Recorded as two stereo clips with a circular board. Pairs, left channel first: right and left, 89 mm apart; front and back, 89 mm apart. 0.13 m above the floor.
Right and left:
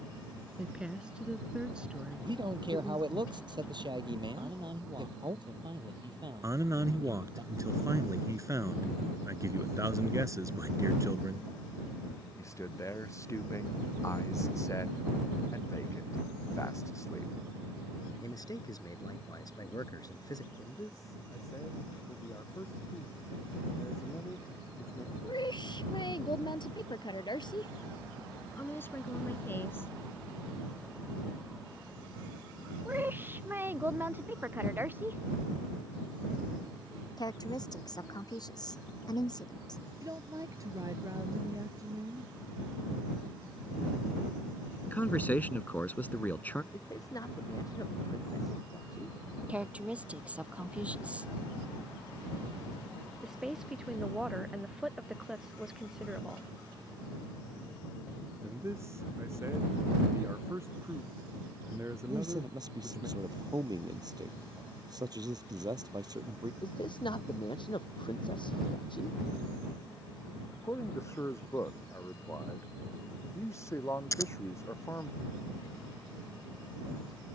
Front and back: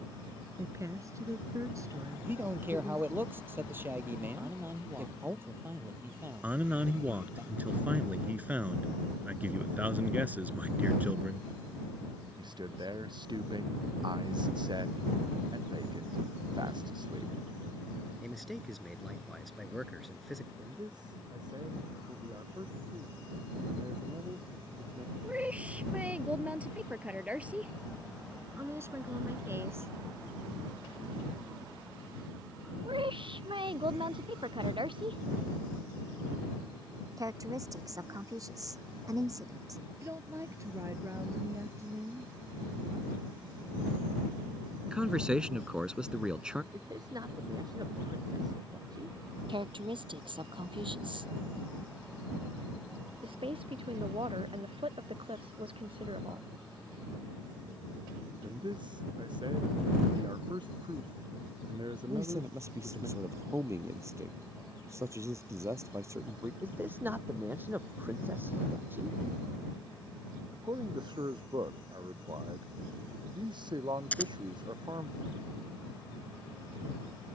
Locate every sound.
0.6 s a woman speaking: 160° left
2.2 s a man speaking: 115° left
4.4 s a man speaking: 115° left
6.4 s a man speaking: 115° left
12.4 s a man speaking: 145° right
18.2 s a man speaking: 90° right
20.6 s a man speaking: 140° right
25.2 s a woman speaking: 105° right
28.6 s a woman speaking: 140° right
32.9 s a woman speaking: 155° left
37.2 s a woman speaking: 130° right
40.0 s a woman speaking: 130° left
44.9 s a man speaking: 115° right
46.7 s a man speaking: 135° right
49.5 s a woman speaking: 165° left
53.2 s a woman speaking: 175° left
58.4 s a man speaking: 150° left
62.1 s a man speaking: 125° left
66.6 s a man speaking: 115° right
70.5 s a man speaking: 150° right
74.1 s scissors: 65° right